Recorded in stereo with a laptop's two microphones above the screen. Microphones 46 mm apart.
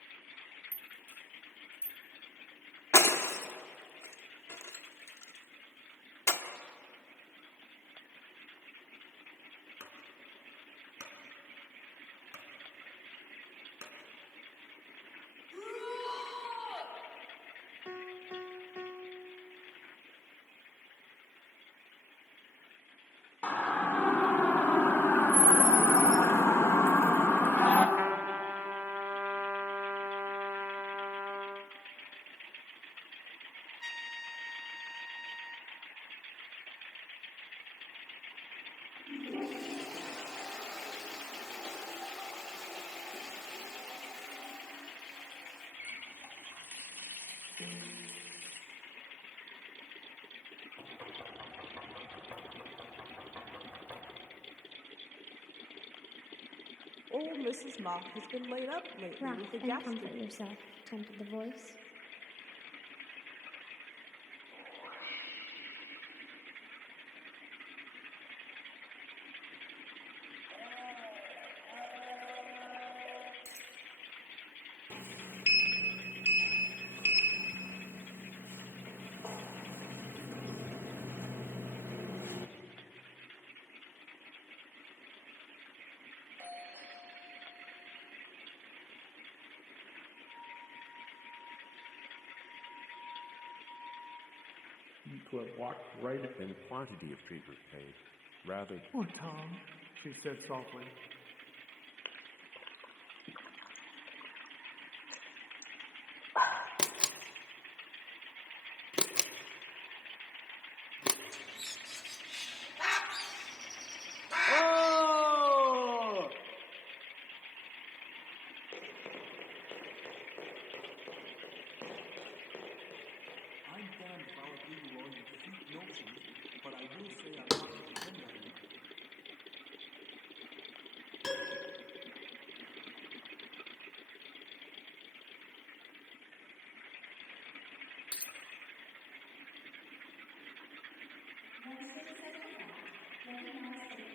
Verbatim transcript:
Old Missus Moth has been laid up lately Rock with a and gas comfort leak. Yourself, tempted the voice. To have walked right in quantity of treat was paid, rather... Poor Tom, she said softly. Oh! I'm damned if I'll give you all your sweet notions, but I will say I'm not going to depend on you.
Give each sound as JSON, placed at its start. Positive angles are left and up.
{"t": 0.7, "sound": "a rattle", "side_deg": -45, "distance_m": 1.0}
{"t": 2.9, "sound": "breaking glass", "side_deg": 65, "distance_m": 1.3}
{"t": 9.8, "sound": "a clunk", "side_deg": -75, "distance_m": 3.0}
{"t": 15.5, "sound": "a shout", "side_deg": 10, "distance_m": 5.0}
{"t": 17.9, "sound": "a piano", "side_deg": -45, "distance_m": 0.9}
{"t": 23.4, "sound": "a siren", "side_deg": 30, "distance_m": 3.5}
{"t": 28.0, "sound": "a trumpet", "side_deg": -45, "distance_m": 0.6}
{"t": 33.8, "sound": "a trumpet", "side_deg": 10, "distance_m": 0.9}
{"t": 39.1, "sound": "a toilet flushing", "side_deg": 15, "distance_m": 10.0}
{"t": 45.8, "sound": "a running tap", "side_deg": -40, "distance_m": 1.5}
{"t": 47.6, "sound": "a snare drum", "side_deg": -30, "distance_m": 5.5}
{"t": 50.8, "sound": "knocking", "side_deg": -45, "distance_m": 3.0}
{"t": 57.1, "sound": "a woman speaking", "side_deg": -75, "distance_m": 0.9}
{"t": 59.2, "sound": "a woman speaking", "side_deg": -5, "distance_m": 0.6}
{"t": 64.5, "sound": "a whoosh", "side_deg": 65, "distance_m": 4.0}
{"t": 70.5, "sound": "a blender", "side_deg": -35, "distance_m": 1.7}
{"t": 73.5, "sound": "a dropped coin", "side_deg": 85, "distance_m": 3.5}
{"t": 74.9, "sound": "a sliding door", "side_deg": -55, "distance_m": 1.1}
{"t": 86.4, "sound": "a doorbell", "side_deg": -50, "distance_m": 7.0}
{"t": 90.1, "sound": "a flute", "side_deg": 65, "distance_m": 9.5}
{"t": 95.0, "sound": "a man speaking", "side_deg": -40, "distance_m": 0.8}
{"t": 96.4, "sound": "a man speaking", "side_deg": 50, "distance_m": 0.5}
{"t": 98.9, "sound": "a man speaking", "side_deg": -35, "distance_m": 1.1}
{"t": 102.0, "sound": "a gasp", "side_deg": 50, "distance_m": 0.9}
{"t": 106.8, "sound": "a camera shutter", "side_deg": -15, "distance_m": 0.7}
{"t": 111.3, "sound": "a bird", "side_deg": 10, "distance_m": 1.1}
{"t": 114.5, "sound": "a shout", "side_deg": 25, "distance_m": 0.6}
{"t": 118.7, "sound": "running footsteps", "side_deg": 55, "distance_m": 7.0}
{"t": 123.7, "sound": "a man speaking", "side_deg": -60, "distance_m": 1.6}
{"t": 127.5, "sound": "a thud", "side_deg": -10, "distance_m": 0.7}
{"t": 131.2, "sound": "a piano", "side_deg": -5, "distance_m": 3.5}
{"t": 138.1, "sound": "a dropped coin", "side_deg": -25, "distance_m": 0.7}
{"t": 141.6, "sound": "a woman speaking", "side_deg": 55, "distance_m": 6.5}